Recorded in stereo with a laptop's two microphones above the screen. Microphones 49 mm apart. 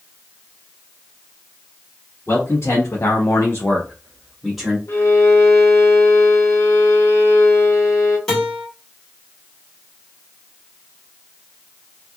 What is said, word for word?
Well content with our morning's work, we turn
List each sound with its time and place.
2.3 s a man speaking: 55° left (ahead or behind), 1.0 m; by 4.8 s 5° right (ahead or behind), 1.2 m
4.9 s a violin: 60° left (ahead or behind), 0.7 m
8.3 s a guitar: 5° left (ahead or behind), 1.5 m